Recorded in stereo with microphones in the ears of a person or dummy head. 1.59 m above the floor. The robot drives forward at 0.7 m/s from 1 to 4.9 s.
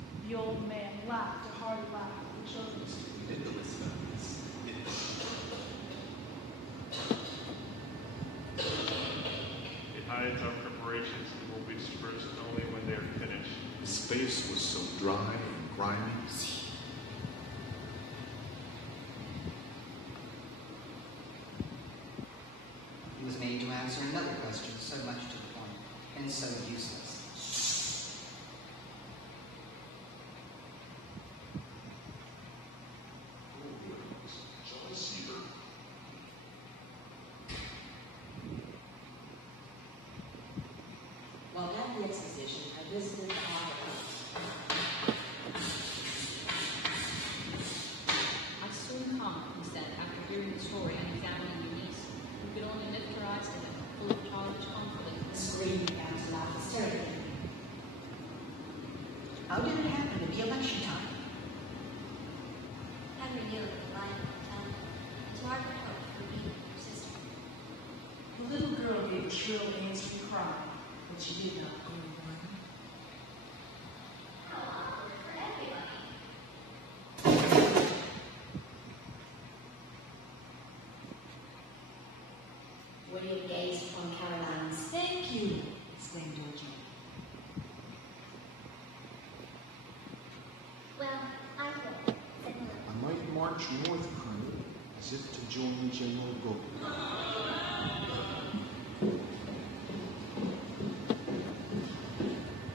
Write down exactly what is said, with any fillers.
The old man laughed a hearty laugh at the children's Behind our preparations will be dispersed only when they are finished. The space was so dry and grimy. He was made to answer another question so much to the point and so useless. While at the exposition, I visited the Opera House. I soon calmed, he said, after hearing the story and examining the niece, who could only lift her eyes to him, full of childish confidence. Screaming began to laugh hysterically. How did it happen at the election time? Henry knew it was lying on the town, and Margaret hoped for beating her sister. The little girl gave a shrill, answering cry. But she did not go on. How awkward for everybody. William gazed upon Caroline's. Thank you, exclaimed Georgie. Well, I will, said Miller. I might march north, Colonel, as if to join General Gold.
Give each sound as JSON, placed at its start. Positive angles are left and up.
{"t": 0.2, "sound": "a woman speaking", "side_deg": 5, "distance_m": 1.5}
{"t": 3.1, "sound": "a man speaking", "side_deg": -50, "distance_m": 1.7}
{"t": 4.8, "sound": "a cough", "side_deg": 15, "distance_m": 4.0}
{"t": 9.9, "sound": "a man speaking", "side_deg": 15, "distance_m": 1.0}
{"t": 13.8, "sound": "a man speaking", "side_deg": 35, "distance_m": 1.1}
{"t": 16.3, "sound": "whispering", "side_deg": 15, "distance_m": 3.0}
{"t": 23.2, "sound": "a man speaking", "side_deg": 0, "distance_m": 2.0}
{"t": 27.4, "sound": "a rattle", "side_deg": -30, "distance_m": 4.0}
{"t": 33.5, "sound": "a man speaking", "side_deg": 30, "distance_m": 2.5}
{"t": 37.5, "sound": "a door slam", "side_deg": 50, "distance_m": 3.0}
{"t": 41.5, "sound": "a woman speaking", "side_deg": 0, "distance_m": 4.0}
{"t": 43.3, "sound": "writing", "side_deg": 15, "distance_m": 2.5}
{"t": 48.6, "sound": "a woman speaking", "side_deg": 40, "distance_m": 1.4}
{"t": 55.3, "sound": "a woman speaking", "side_deg": 25, "distance_m": 3.5}
{"t": 59.5, "sound": "a man speaking", "side_deg": 0, "distance_m": 2.5}
{"t": 63.2, "sound": "a woman speaking", "side_deg": 0, "distance_m": 3.0}
{"t": 68.4, "sound": "a woman speaking", "side_deg": 75, "distance_m": 3.5}
{"t": 71.8, "sound": "a woman speaking", "side_deg": 5, "distance_m": 1.9}
{"t": 74.4, "sound": "a woman speaking", "side_deg": -20, "distance_m": 4.0}
{"t": 77.2, "sound": "crumpling", "side_deg": -40, "distance_m": 1.0}
{"t": 83.1, "sound": "a woman speaking", "side_deg": 30, "distance_m": 3.5}
{"t": 84.9, "sound": "a woman speaking", "side_deg": 25, "distance_m": 1.1}
{"t": 91.0, "sound": "a woman speaking", "side_deg": -10, "distance_m": 2.0}
{"t": 92.9, "sound": "a man speaking", "side_deg": -80, "distance_m": 0.7}
{"t": 96.7, "sound": "laughter", "side_deg": 0, "distance_m": 2.0}
{"t": 98.5, "sound": "running footsteps", "side_deg": 35, "distance_m": 1.9}